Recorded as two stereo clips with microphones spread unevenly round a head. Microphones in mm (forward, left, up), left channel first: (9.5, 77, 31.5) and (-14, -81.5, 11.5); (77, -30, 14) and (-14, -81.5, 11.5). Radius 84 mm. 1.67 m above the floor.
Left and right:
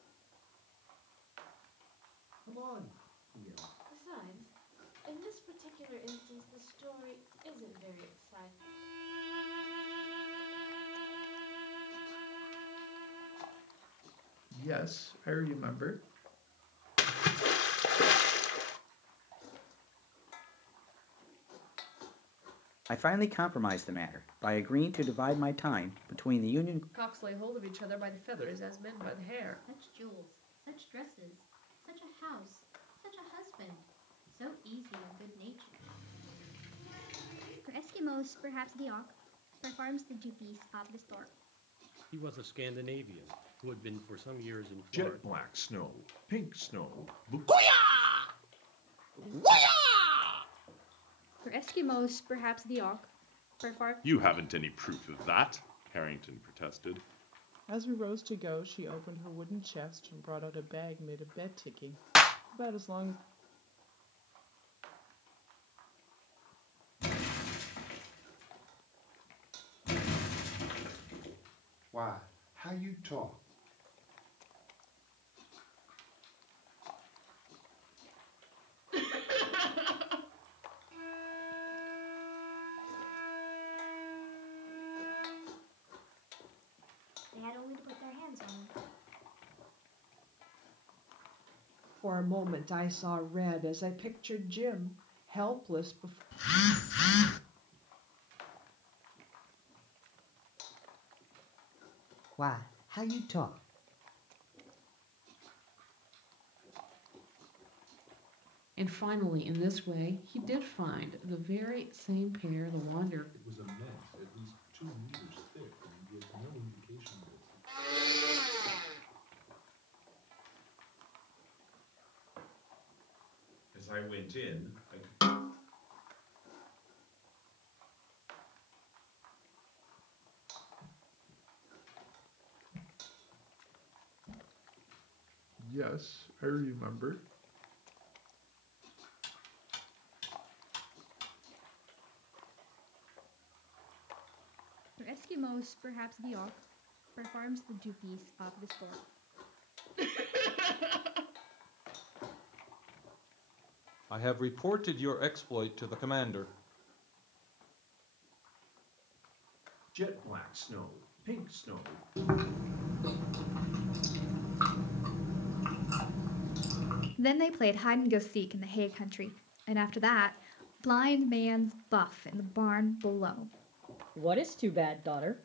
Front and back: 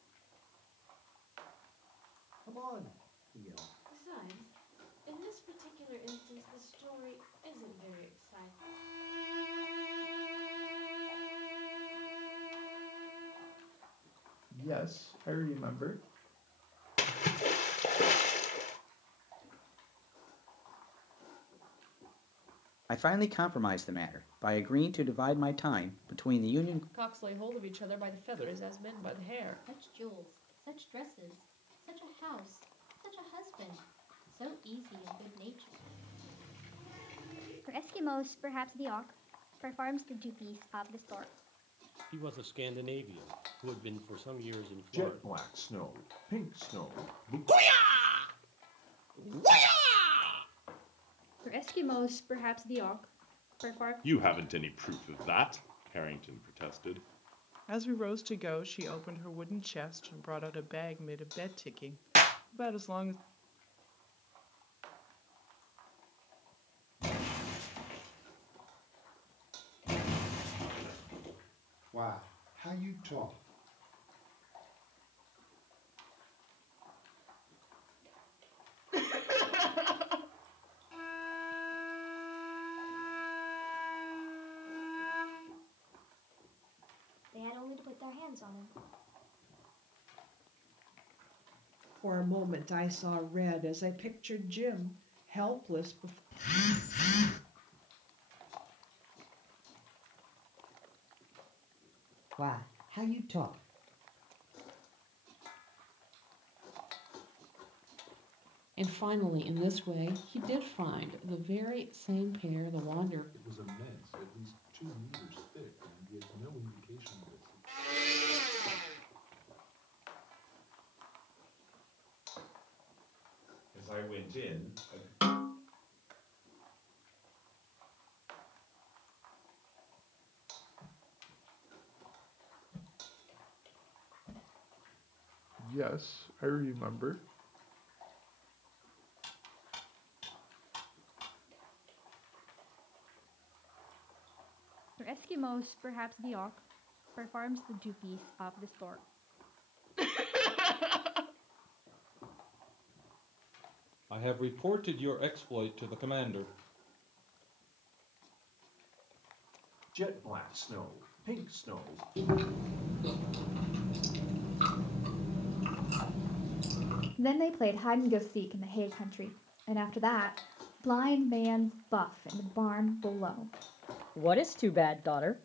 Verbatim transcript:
Come on, he yelled. Besides, in this particular instance, the story isn't very exciting. Yes, I remember. I finally compromised the matter by agreeing to divide my time between the Union cocks lay hold of each other by the feathers as men by the hair. Such jewels, such dresses, such a house, such a husband, so easy and good-natured. For Eskimos, perhaps the Auk performs the duties of the stork. He was a Scandinavian who had been for some years in Florida. Jet black snow, pink snow. Booyah! Booyah! For Eskimos, perhaps the Auk perform... You haven't any proof of that, Harrington protested. As we rose to go, she opened her wooden chest and brought out a bag made of bed ticking, about as long as... Why, how you talk? They had only to put their hands on him. For a moment I saw red as I pictured Jim, helpless before... Why, how you talk? And finally, in this way, he did find the very same pair the Wanderer... It was immense, at least two meters thick, and he had no indication of it. As I went in, I could... Yes, I remember. For Eskimos, perhaps the Auk performs the duties of the stork. I have reported your exploit to the commander. Jet black snow, pink snow. Then they played hide-and-go-seek in the hay country, and after that, blind man's buff in the barn below. What is too bad, daughter?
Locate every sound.
2.5 s a man speaking: 90° right, 3 m
3.9 s a woman speaking: 160° right, 3.5 m
8.6 s a violin: 90° right, 2 m
14.5 s a man speaking: 100° left, 1.4 m
17.0 s a splash: 65° left, 1.2 m
22.9 s a man speaking: 25° left, 0.6 m
26.9 s a woman speaking: 135° right, 1.3 m
29.7 s a woman speaking: 115° right, 3.5 m
35.8 s a running tap: 110° left, 6.5 m
37.7 s a woman speaking: 75° right, 1.1 m
42.1 s a man speaking: 130° right, 0.9 m
44.9 s a man speaking: 90° left, 1.0 m
47.5 s a shout: 160° right, 0.8 m
51.5 s a woman speaking: 45° left, 0.9 m
54.0 s a man speaking: 55° left, 0.8 m
57.7 s a woman speaking: 50° right, 0.6 m
62.1 s a clap: 170° left, 1.3 m
67.0 s an explosion: 115° left, 6.5 m
71.9 s a man speaking: straight behind, 3 m
78.9 s laughter: 90° right, 2 m
80.9 s a flute: 65° right, 2.5 m
87.3 s a woman speaking: 105° right, 1.5 m
92.0 s a woman speaking: 165° right, 1.4 m
96.3 s a phone buzzing: 65° left, 0.8 m
102.4 s a man speaking: 150° left, 0.9 m
108.8 s a woman speaking: 125° right, 1.4 m
113.3 s a man speaking: 105° right, 5.5 m
117.7 s a blender: 160° right, 1.7 m
123.7 s a man speaking: 110° left, 7.5 m
125.2 s a snare drum: 135° left, 1.9 m
130.8 s a whoosh: 50° right, 1.4 m
135.6 s a man speaking: 80° right, 0.8 m
139.2 s cutlery clinking: 115° left, 6 m
145.0 s a woman speaking: 80° right, 0.6 m
150.0 s laughter: 70° right, 0.8 m
154.1 s a man speaking: 150° left, 1.0 m
159.9 s a man speaking: 105° right, 4 m
162.2 s chewing: 175° right, 3 m
167.2 s a woman speaking: 100° left, 0.8 m
174.2 s a woman speaking: 40° right, 0.5 m